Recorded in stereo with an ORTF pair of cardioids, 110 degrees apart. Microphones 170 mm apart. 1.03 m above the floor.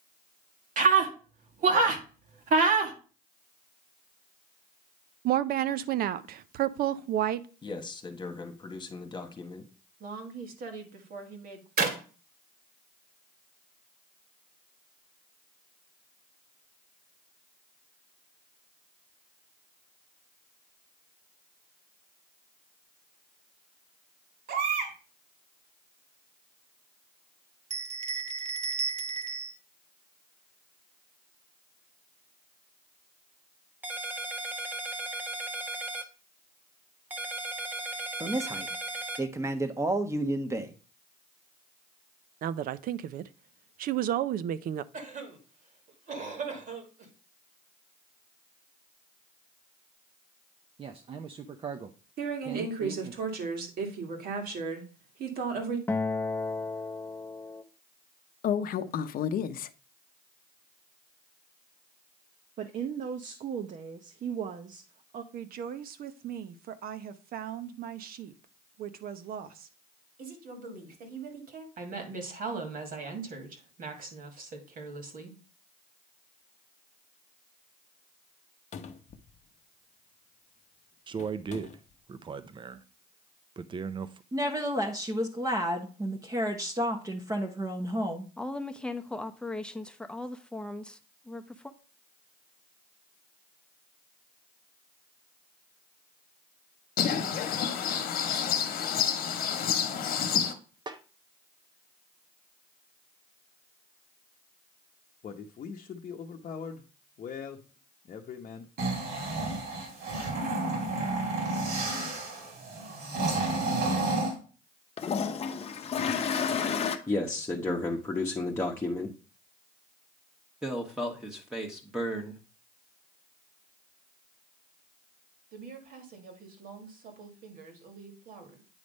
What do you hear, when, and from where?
0.8 s a scream: 50° right, 1.6 m
5.2 s a woman speaking: 65° right, 0.5 m
7.6 s a man speaking: 25° left, 1.4 m
10.0 s a woman speaking: 60° right, 1.6 m
11.8 s a clap: 60° right, 2 m
24.5 s a baby crying: 70° right, 2.5 m
27.7 s a bell: 40° right, 0.9 m
33.8 s a ringtone: 10° right, 1.2 m
38.2 s a man speaking: 15° right, 1.2 m
42.4 s a woman speaking: 60° right, 0.5 m
44.9 s a cough: 50° right, 1.9 m
50.8 s a man speaking: 35° right, 0.7 m
52.2 s a woman speaking: 65° right, 2 m
55.9 s a guitar: 10° left, 0.6 m
58.4 s a woman speaking: 60° left, 0.7 m
62.6 s a woman speaking: 50° right, 0.8 m
65.3 s a woman speaking: 60° right, 0.9 m
70.2 s a woman speaking: 60° right, 2 m
71.8 s a woman speaking: 60° right, 2.5 m
78.7 s a cupboard door: 40° left, 0.7 m
81.1 s a man speaking: 30° right, 0.6 m
84.3 s a woman speaking: 20° right, 1.0 m
88.4 s a woman speaking: 5° left, 0.7 m
97.0 s a bird: 65° left, 1.1 m
100.9 s a snare drum: 25° right, 0.9 m
105.2 s a man speaking: 45° left, 0.8 m
108.8 s snoring: 70° right, 2.5 m
115.0 s a toilet flushing: 35° left, 0.8 m
117.1 s a man speaking: 15° left, 1.0 m
120.6 s a man speaking: 5° right, 1.3 m
125.5 s a woman speaking: 60° right, 2 m